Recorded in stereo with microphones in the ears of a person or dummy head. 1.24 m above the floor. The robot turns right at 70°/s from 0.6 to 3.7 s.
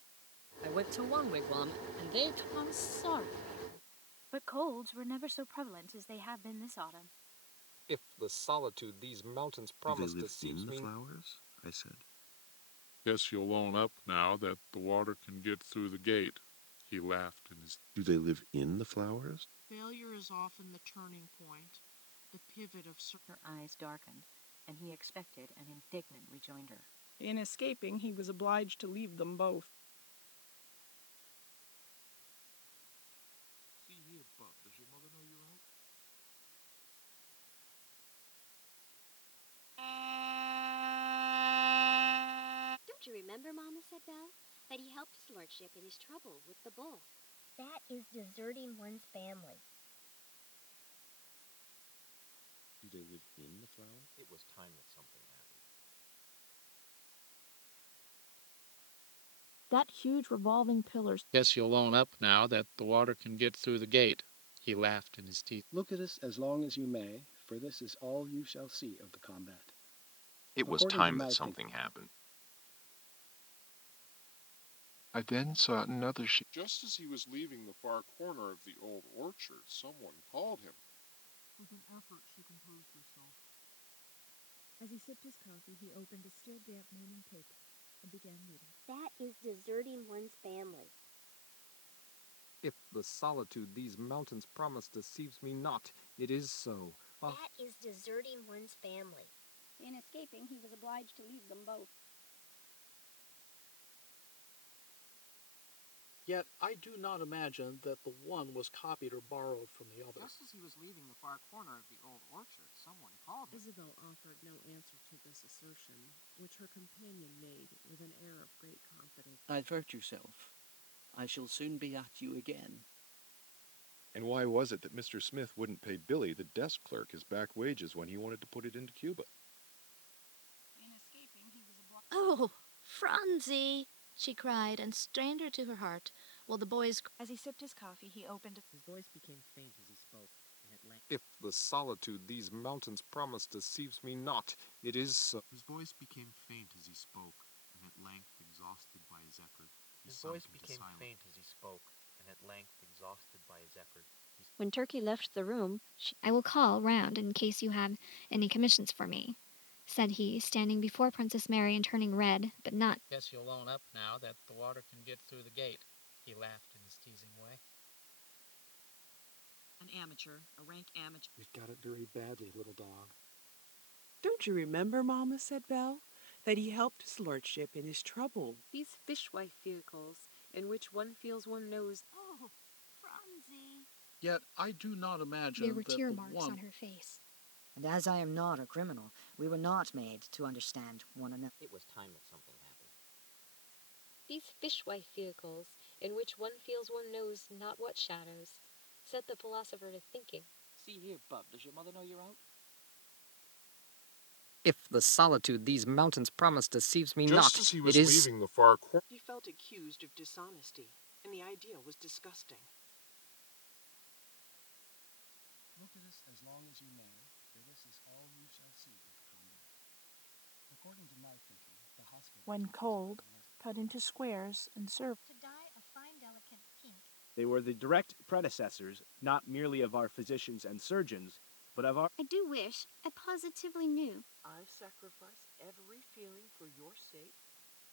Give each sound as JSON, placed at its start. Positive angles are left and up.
{"t": 0.6, "sound": "a man speaking", "azimuth_deg": -135}
{"t": 2.5, "sound": "a woman speaking", "azimuth_deg": 110}
{"t": 7.9, "sound": "a man speaking", "side_deg": -30}
{"t": 9.9, "sound": "a man speaking", "side_deg": 60}
{"t": 13.1, "sound": "a man speaking", "side_deg": 65}
{"t": 18.0, "sound": "a man speaking", "side_deg": -60}
{"t": 19.7, "sound": "a woman speaking", "side_deg": 50}
{"t": 23.3, "sound": "a woman speaking", "side_deg": -10}
{"t": 27.2, "sound": "a woman speaking", "side_deg": 60}
{"t": 33.8, "sound": "a woman speaking", "side_deg": 35}
{"t": 39.8, "sound": "a violin", "side_deg": -35}
{"t": 42.9, "sound": "a woman speaking", "side_deg": 5}
{"t": 47.6, "sound": "a woman speaking", "side_deg": 10}
{"t": 52.8, "sound": "a man speaking", "side_deg": 40}
{"t": 54.2, "sound": "a man speaking", "side_deg": -25}
{"t": 59.7, "sound": "a woman speaking", "side_deg": 70}
{"t": 61.3, "sound": "a man speaking", "side_deg": -50}
{"t": 65.7, "sound": "a man speaking", "side_deg": -5}
{"t": 70.6, "sound": "a man speaking", "side_deg": 5}
{"t": 75.1, "sound": "a man speaking", "side_deg": 5}
{"t": 76.5, "sound": "a man speaking", "side_deg": 50}
{"t": 81.6, "sound": "a woman speaking", "side_deg": 65}
{"t": 84.8, "sound": "a woman speaking", "side_deg": 40}
{"t": 88.9, "sound": "a woman speaking", "side_deg": -40}
{"t": 92.6, "sound": "a man speaking", "side_deg": 75}
{"t": 97.3, "sound": "a woman speaking", "side_deg": 70}
{"t": 99.8, "sound": "a woman speaking", "side_deg": 45}
{"t": 106.3, "sound": "a man speaking", "side_deg": 45}
{"t": 110.2, "sound": "a man speaking", "side_deg": 20}
{"t": 113.5, "sound": "a woman speaking", "side_deg": 45}
{"t": 119.5, "sound": "a man speaking", "side_deg": -45}
{"t": 124.2, "sound": "a man speaking", "side_deg": -40}
{"t": 130.8, "sound": "a woman speaking", "side_deg": 75}
{"t": 132.1, "sound": "a woman speaking", "side_deg": -60}
{"t": 137.2, "sound": "a woman speaking", "side_deg": 0}
{"t": 138.7, "sound": "a man speaking", "side_deg": 15}
{"t": 141.1, "sound": "a man speaking", "side_deg": 15}
{"t": 145.5, "sound": "a man speaking", "side_deg": 90}
{"t": 150.1, "sound": "a man speaking", "side_deg": -5}
{"t": 154.6, "sound": "a woman speaking", "side_deg": 0}
{"t": 156.2, "sound": "a woman speaking", "side_deg": 45}
{"t": 163.1, "sound": "a man speaking", "side_deg": 65}
{"t": 169.8, "sound": "a man speaking", "side_deg": 65}
{"t": 171.4, "sound": "a man speaking", "side_deg": -35}
{"t": 174.2, "sound": "a woman speaking", "side_deg": -45}
{"t": 178.7, "sound": "a woman speaking", "side_deg": 65}
{"t": 182.1, "sound": "a woman speaking", "side_deg": 45}
{"t": 184.2, "sound": "a man speaking", "side_deg": 80}
{"t": 185.6, "sound": "a woman speaking", "side_deg": 50}
{"t": 187.8, "sound": "a man speaking", "side_deg": -75}
{"t": 191.6, "sound": "a man speaking", "side_deg": -30}
{"t": 194.3, "sound": "a woman speaking", "side_deg": 35}
{"t": 200.8, "sound": "a woman speaking", "side_deg": -35}
{"t": 204.7, "sound": "a man speaking", "side_deg": -55}
{"t": 207.3, "sound": "a man speaking", "side_deg": 80}
{"t": 209.1, "sound": "a woman speaking", "side_deg": 10}
{"t": 215.8, "sound": "a man speaking", "side_deg": 75}
{"t": 222.5, "sound": "a woman speaking", "side_deg": -10}
{"t": 225.3, "sound": "a woman speaking", "side_deg": 70}
{"t": 227.4, "sound": "a man speaking", "side_deg": 70}
{"t": 232.2, "sound": "a woman speaking", "side_deg": 85}
{"t": 234.4, "sound": "a woman speaking", "side_deg": -10}